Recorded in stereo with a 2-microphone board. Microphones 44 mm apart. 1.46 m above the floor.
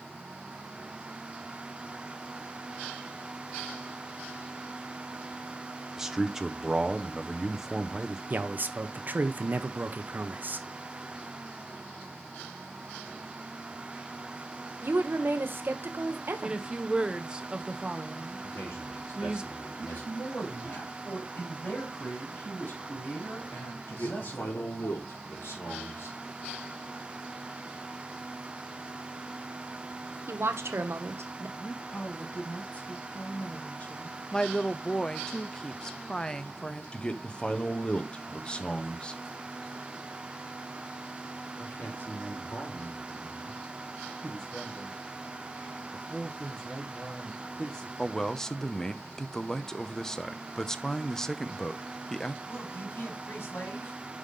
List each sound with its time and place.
6.0 s a man speaking: 10° right (ahead or behind), 1.0 m
8.3 s a man speaking: 45° right (ahead or behind), 0.9 m
14.8 s a woman speaking: 55° right (ahead or behind), 1.2 m
16.4 s a woman speaking: 20° right (ahead or behind), 0.7 m
18.4 s a man speaking: 85° left, 3.5 m
19.8 s a man speaking: 50° left (ahead or behind), 4 m
23.9 s a man speaking: 80° left, 4 m
30.3 s a woman speaking: 75° right (ahead or behind), 1.1 m
31.6 s a woman speaking: 35° left (ahead or behind), 2 m
34.3 s a woman speaking: 15° left (ahead or behind), 0.5 m
36.9 s a man speaking: 25° left (ahead or behind), 0.9 m
41.6 s a man speaking: 50° left (ahead or behind), 4 m
44.2 s a man speaking: 15° left (ahead or behind), 1.2 m
48.0 s a man speaking: 10° left (ahead or behind), 0.7 m
52.5 s a man speaking: 65° left (ahead or behind), 5 m